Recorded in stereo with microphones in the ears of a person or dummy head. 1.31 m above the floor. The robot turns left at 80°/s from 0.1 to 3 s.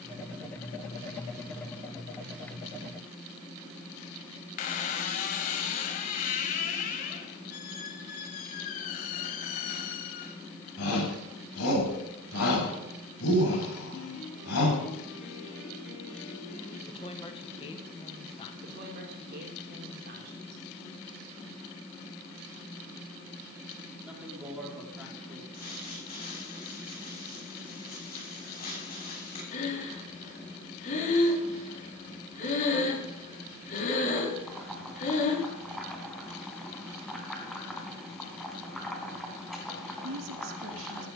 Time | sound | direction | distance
4.6 | a squeak | 40° left (ahead or behind) | 1.6 m
10.8 | a shout | 85° left | 9.5 m
13.9 | a piano | 40° left (ahead or behind) | 9 m
16.9 | a woman speaking | 25° left (ahead or behind) | 1.8 m
18.6 | a woman speaking | 60° right (ahead or behind) | 3 m
24.0 | a man speaking | 5° right (ahead or behind) | 3.5 m
25.5 | crumpling | 45° left (ahead or behind) | 6.5 m
29.5 | breathing | 40° left (ahead or behind) | 2.5 m
34.5 | boiling | 5° right (ahead or behind) | 3 m
40.0 | a woman speaking | 75° right (ahead or behind) | 2.5 m